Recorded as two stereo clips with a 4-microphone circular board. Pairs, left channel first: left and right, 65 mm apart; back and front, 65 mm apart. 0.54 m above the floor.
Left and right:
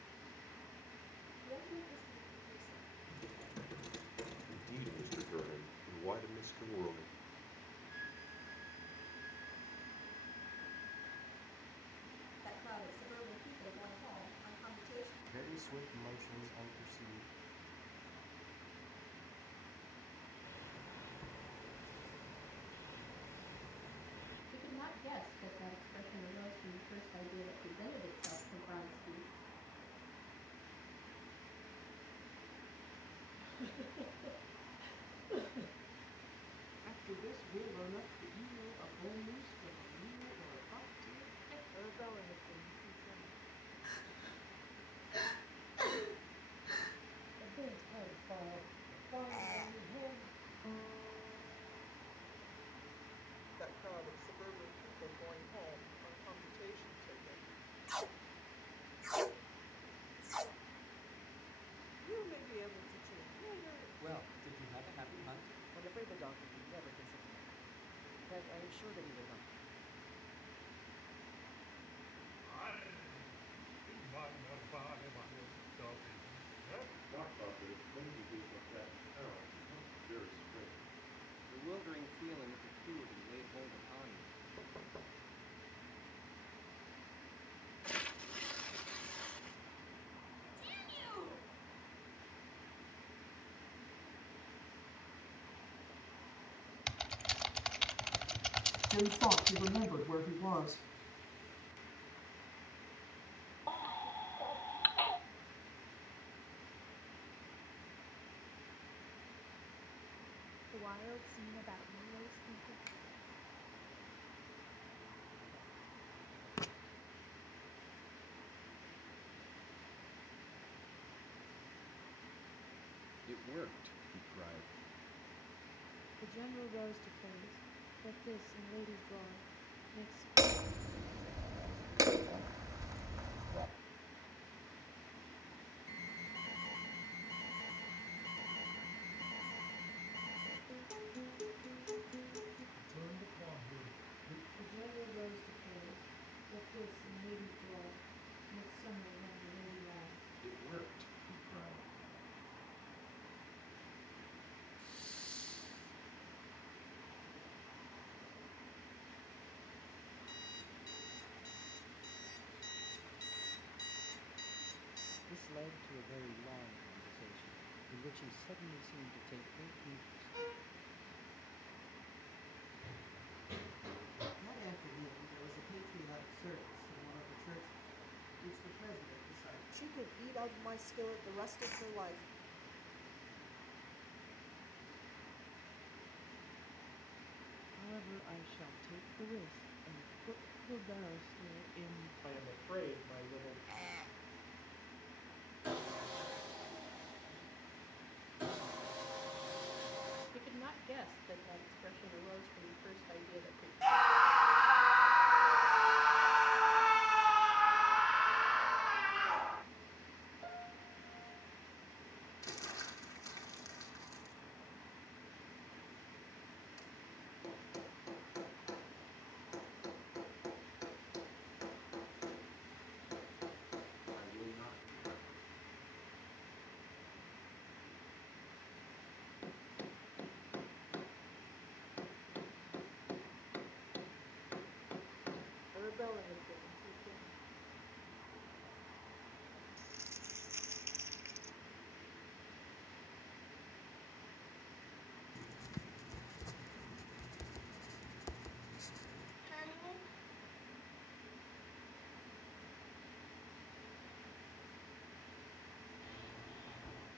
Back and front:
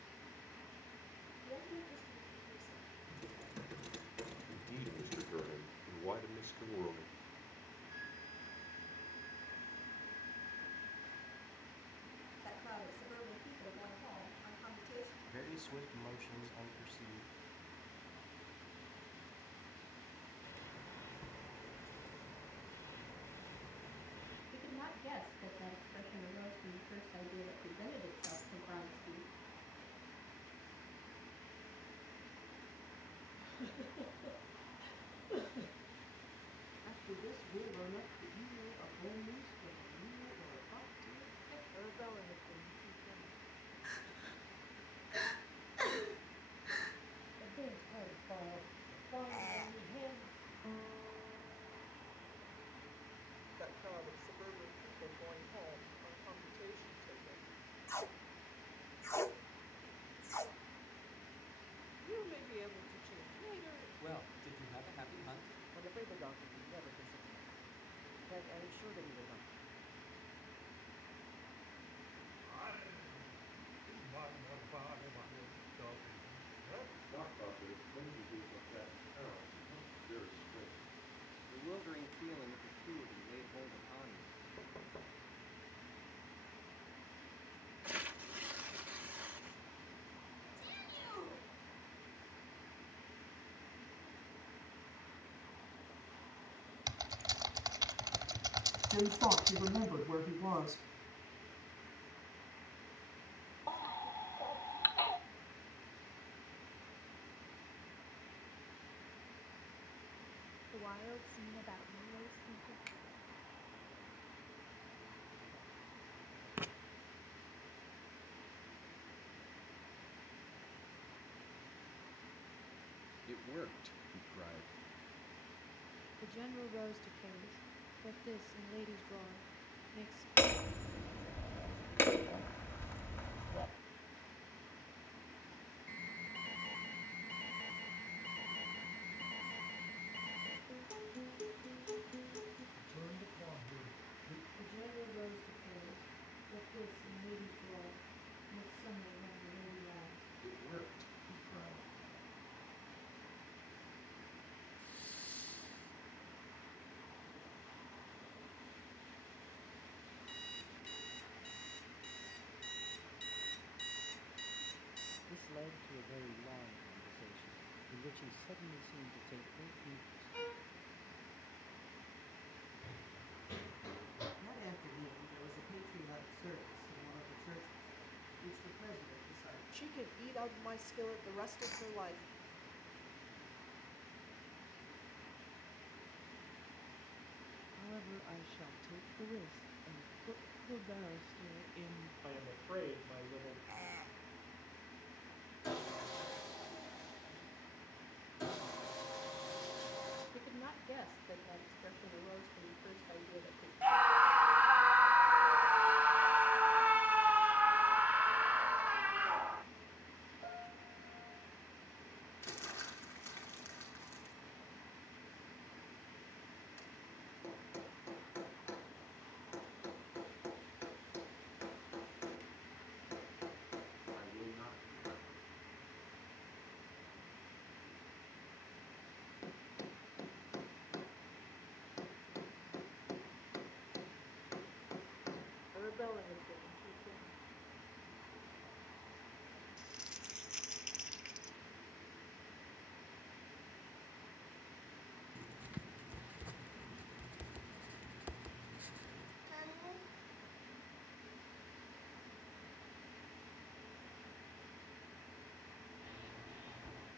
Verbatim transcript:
Indeed, Mister Vernon, and why to Miss Gilroy? That crowd of suburban people going home on commutation. Very swift motions unperceived. He could not guess that that expression arose from the first idea that presented itself to Vronsky. After this, we'll run up to either a bull moose or a mule or a foxdeer. Arabella has been too funny. A big head fall, fall on your head. That crowd of suburban people going home on commutation ticket. You may be able to change later. Well, did you have a happy hunt? I'm afraid the doctor would never consider it. In fact, I am sure that he would not. Bark explaining to what that sound becomes very strange. Bewildering feeling of vacuity laid hold upon me. Damn you! Jim thought he remembered where he was. The wild scene about me lay sleeping. It worked, he cried. The general rose to things, but this in ladies' brawn makes... Turned upon him. The general rose to things, but this in ladies' brawn makes summer run the lady lies. It worked, he cried. This led to a very long conversation, in which he suddenly seemed to take great interest. That afternoon, there was a patriotic service in one of the churches, which the president decided... She can eat out of my skillet the rest of her life. However, I shall take the risk and put the barrister in... I am afraid, my little... He could not guess that that expression arose from the first idea that pre- I will not hear. Arabella has bitten too thin. Honey?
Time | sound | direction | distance
1.4 | a woman speaking | 150° right | 9 m
3.1 | typing on a keyboard | 75° left | 9 m
4.5 | a man speaking | 130° left | 2 m
7.9 | a flute | 45° left | 7 m
12.4 | a woman speaking | 135° left | 5.5 m
15.2 | a man speaking | 110° right | 2 m
20.4 | a bird | 135° left | 2 m
24.5 | a woman speaking | 115° left | 3.5 m
28.2 | a dropped coin | 170° left | 2.5 m
33.3 | a giggle | 150° right | 8.5 m
36.8 | a woman speaking | straight behind | 5 m
41.7 | a woman speaking | 130° left | 1.9 m
43.8 | crying | 95° left | 3.5 m
47.4 | a man speaking | 120° right | 4.5 m
49.3 | a squeak | 135° left | 0.7 m
50.6 | a guitar | 90° left | 1.3 m
53.6 | a woman speaking | 45° left | 2 m
57.9 | tape being pulled | 170° right | 0.9 m
62.0 | a woman speaking | 110° left | 1.6 m
64.0 | a man speaking | 140° right | 2.5 m
65.8 | a man speaking | 20° right | 1.2 m
72.5 | singing | 20° left | 1.4 m
77.1 | a man speaking | 160° right | 9 m
81.4 | a man speaking | 145° right | 1.4 m
84.6 | knocking | 175° right | 1.5 m
87.8 | tearing paper | 35° left | 0.9 m
90.6 | a shout | 160° left | 5.5 m
96.9 | typing on a keyboard | 10° left | 0.7 m
98.9 | a woman speaking | 45° left | 4 m
103.7 | a baby crying | 145° left | 1.2 m
110.7 | a woman speaking | 140° right | 0.8 m
112.9 | a finger snap | 100° left | 2.0 m
116.6 | writing | 55° left | 0.7 m
123.3 | a man speaking | 110° right | 0.8 m
126.2 | a woman speaking | 90° left | 1.2 m
130.4 | hammering | 125° right | 1.2 m
135.9 | an alarm | 110° left | 1.9 m
140.7 | a guitar | 30° right | 1.3 m
142.8 | a man speaking | 115° right | 3 m
144.6 | a woman speaking | 135° right | 9 m
150.4 | a man speaking | 170° left | 4 m
154.8 | a hiss | 145° left | 0.8 m
160.3 | an alarm clock | 100° left | 1.6 m
165.3 | a man speaking | 145° left | 0.6 m
170.3 | a violin | 120° right | 3.5 m
172.8 | running footsteps | 140° right | 9.5 m
174.4 | a man speaking | 130° left | 4 m
179.7 | a woman speaking | 105° right | 1.5 m
181.6 | a dropped coin | 150° left | 1.3 m
187.8 | a woman speaking | 55° left | 0.6 m
192.2 | a woman speaking | 60° left | 1.9 m
193.7 | a squeak | 20° right | 0.5 m
195.6 | sawing | 155° right | 6.5 m
200.3 | a woman speaking | 170° right | 3 m
203.8 | a scream | straight ahead | 0.6 m
210.4 | a piano | straight behind | 3.5 m
212.4 | crumpling | 125° left | 5.5 m
217.4 | a thud | 125° left | 3 m
224.2 | a man speaking | 90° left | 6 m
229.4 | a thud | 150° left | 0.9 m
235.7 | a woman speaking | 125° right | 1.6 m
239.8 | crumpling | 70° right | 0.6 m
245.3 | writing | 60° left | 0.6 m
249.4 | a child speaking | 25° left | 1.7 m
256.0 | a bird | 65° left | 4.5 m